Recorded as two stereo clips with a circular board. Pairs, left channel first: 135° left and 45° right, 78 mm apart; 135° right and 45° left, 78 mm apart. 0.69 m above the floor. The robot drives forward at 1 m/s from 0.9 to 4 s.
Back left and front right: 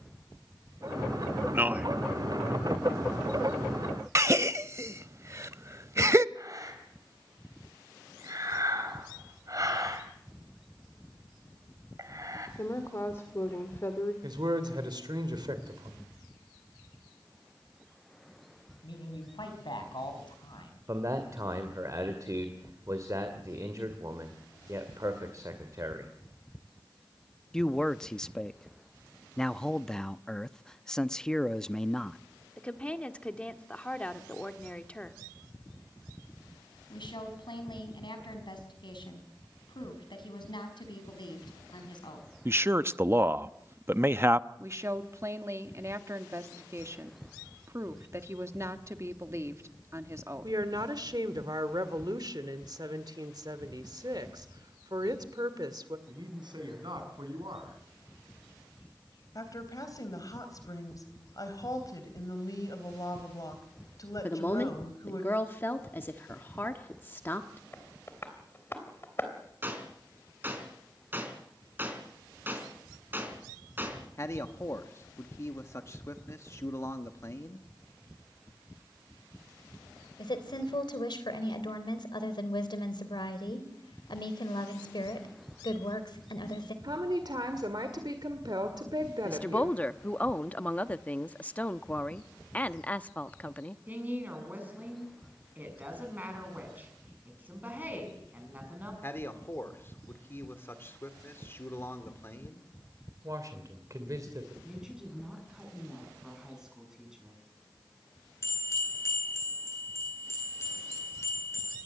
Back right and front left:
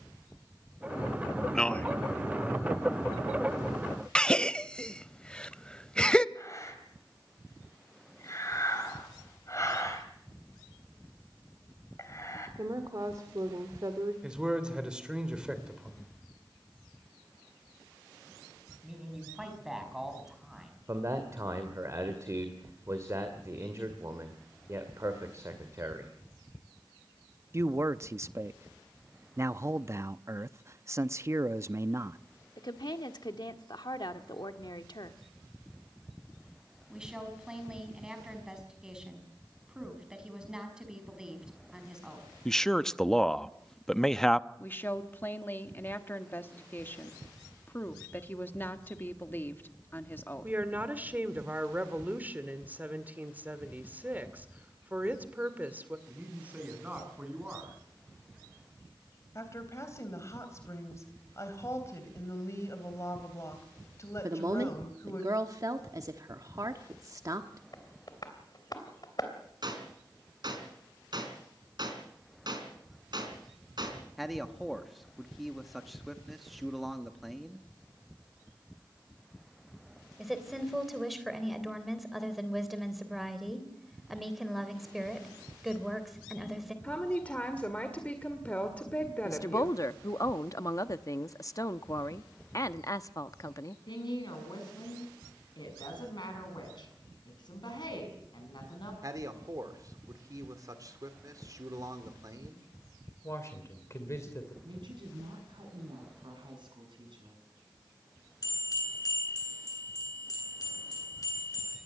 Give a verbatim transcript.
No. Summer clouds floating, feathery. His words had a strange effect upon me. You fight back all the time. From that time, her attitude was that of the injured woman, yet perfect secretary. Few words he spake. Now hold thou, earth, since heroes may not. The companions could dance the heart out of the ordinary turf. We showed plainly, and after investigation, proved that he was not to be believed on his oath. Be sure it's the law, but mayhap... We showed plainly, and after investigation, proved that he was not to be believed on his oath. We are not ashamed of our revolution in seventeen seventy-six, for its purpose was... You needn't say enough, for you are. After passing the hot springs, I halted in the lee of a lava block to let For the Jerome, moment, the girl had... felt as if her heart had stopped. Had he a horse, would he with such swiftness shoot along the plain? Is it sinful to wish for any adornments other than wisdom and sobriety, a meek and loving spirit, good works, and other things? How many times am I to be compelled to beg that Mister of you? Boulder, who owned, among other things, a stone quarry and an asphalt company. Singing or whistling, it doesn't matter which. Makes him behave, and nothing else. Had he a horse, would he with such swiftness shoot along the plain? Washington, convinced that the future does not cut enough for a high school teacher.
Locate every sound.
1.5 s a man speaking: 55° right, 0.8 m; by 1.9 s 115° right, 0.8 m
4.2 s a gasp: 65° right, 0.5 m
6.3 s breathing: 85° right, 3 m
12.6 s a woman speaking: 80° left, 1.8 m
14.2 s a man speaking: 35° right, 3 m
18.8 s a man speaking: 130° left, 6 m
20.9 s a man speaking: 5° right, 2.0 m
27.5 s a man speaking: 60° left, 0.6 m
32.6 s a woman speaking: 150° right, 1.5 m
36.9 s a woman speaking: 125° left, 5 m
42.5 s a man speaking: 55° right, 0.6 m
44.6 s a woman speaking: 80° right, 1.5 m
50.4 s a woman speaking: 20° right, 2 m
56.1 s a man speaking: 25° right, 5 m
59.4 s a woman speaking: 175° left, 3.5 m
64.2 s a woman speaking: 75° left, 1.1 m
67.7 s tapping: 165° right, 3 m
69.6 s a gunshot: 20° left, 4 m
74.2 s a man speaking: 135° left, 1.3 m
80.2 s a woman speaking: 135° left, 3 m
86.8 s a woman speaking: 65° right, 2.0 m
89.2 s a woman speaking: 160° right, 0.8 m
93.9 s a woman speaking: 110° right, 7 m
99.0 s a man speaking: 80° left, 2.5 m
103.2 s a man speaking: 85° right, 2.5 m
104.6 s a woman speaking: 35° left, 7.5 m
108.4 s a bell: 175° right, 9.5 m